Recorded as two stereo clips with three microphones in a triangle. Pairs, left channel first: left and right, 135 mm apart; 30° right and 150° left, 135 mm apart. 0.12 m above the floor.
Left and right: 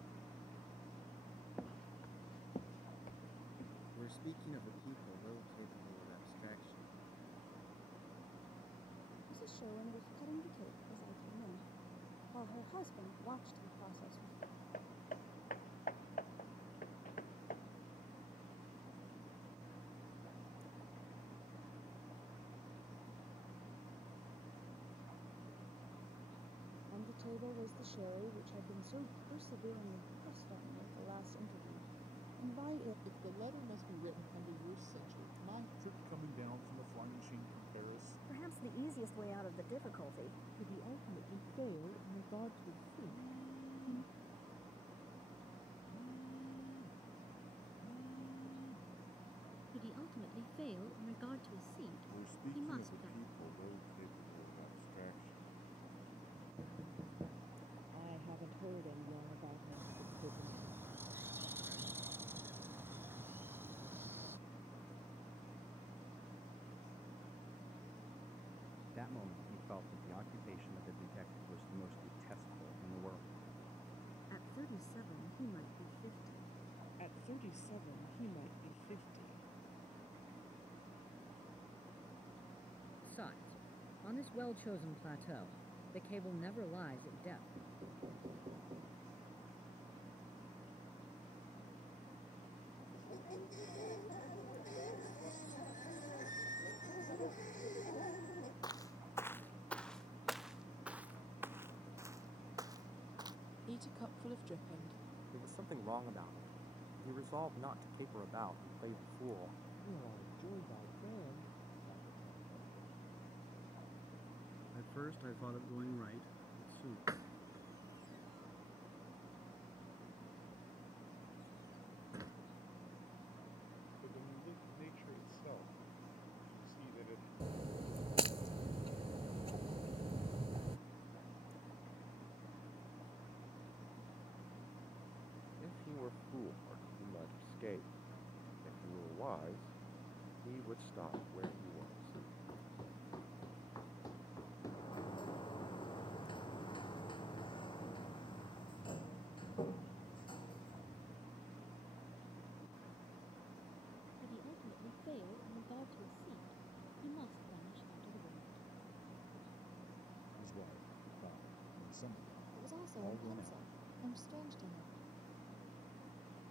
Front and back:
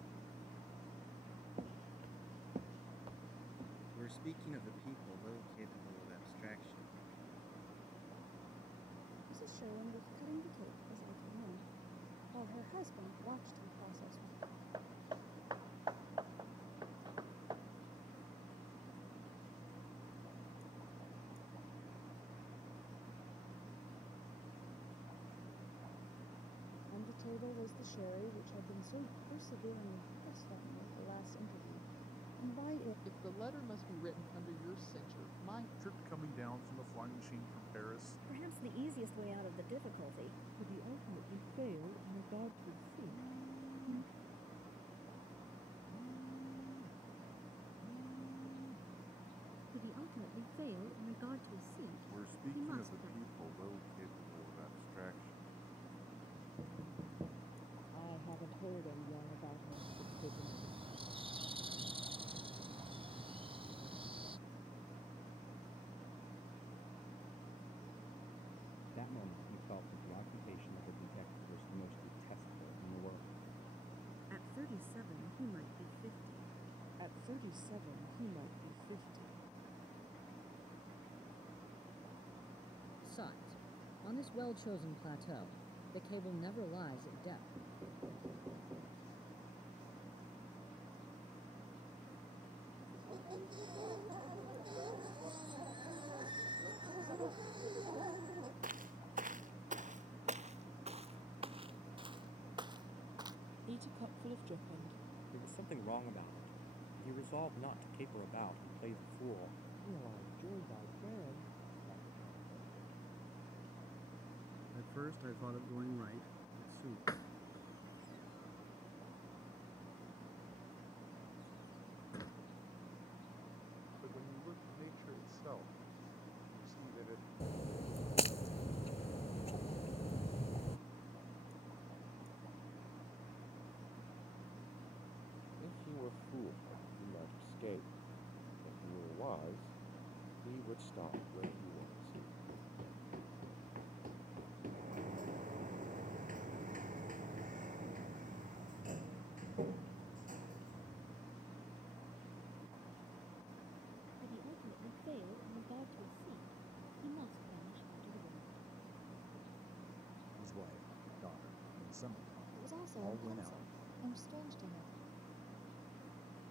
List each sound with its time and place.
1.6 s footsteps: 175° right; by 3.7 s 90° left
4.0 s a man speaking: 50° left
9.3 s a woman speaking: 140° left
14.4 s hammering: 90° left
26.9 s a woman speaking: 45° right
33.0 s a woman speaking: 115° right
35.8 s a man speaking: 115° right
38.3 s a woman speaking: 160° left
40.6 s a woman speaking: 145° left
43.0 s a phone buzzing: 35° left
49.7 s a woman speaking: 170° left
52.1 s a man speaking: 75° left
56.4 s knocking: 150° right
57.9 s a woman speaking: 80° right
59.7 s a bird: 165° right
69.0 s a man speaking: straight ahead
74.3 s a woman speaking: 95° left
77.0 s a woman speaking: 100° left
83.0 s a man speaking: 15° left
87.5 s knocking: 135° right
92.9 s a squeak: 100° left
98.6 s footsteps: 150° left; by 103.3 s 150° right
103.7 s a woman speaking: straight behind
105.3 s a man speaking: 30° right
109.8 s a man speaking: 40° left
114.7 s a man speaking: 140° left
117.1 s a door slam: 60° right
124.0 s a man speaking: 85° left
127.4 s a splash: 55° right
135.6 s a man speaking: 10° left
141.1 s running footsteps: 145° left; by 145.6 s 160° left
144.6 s a sliding door: 140° left
154.2 s a woman speaking: 130° left
160.4 s a man speaking: 80° left
162.5 s a woman speaking: 150° right